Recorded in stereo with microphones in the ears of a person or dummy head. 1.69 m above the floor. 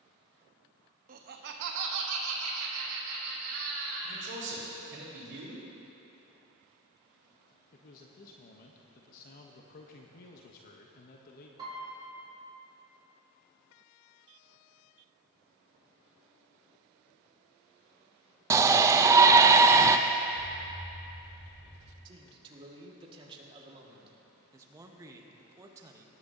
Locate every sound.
1.1 s laughter: 40° right (ahead or behind), 0.9 m; by 4.3 s 80° right, 3.5 m
4.0 s a man speaking: 80° right, 3.5 m
7.7 s a man speaking: 50° left (ahead or behind), 0.9 m
11.6 s a piano: 25° right (ahead or behind), 4.5 m
18.5 s a shout: 15° right (ahead or behind), 0.5 m
20.4 s an explosion: 25° left (ahead or behind), 4 m
22.1 s a man speaking: 30° right (ahead or behind), 1.7 m
24.5 s a man speaking: 15° right (ahead or behind), 1.0 m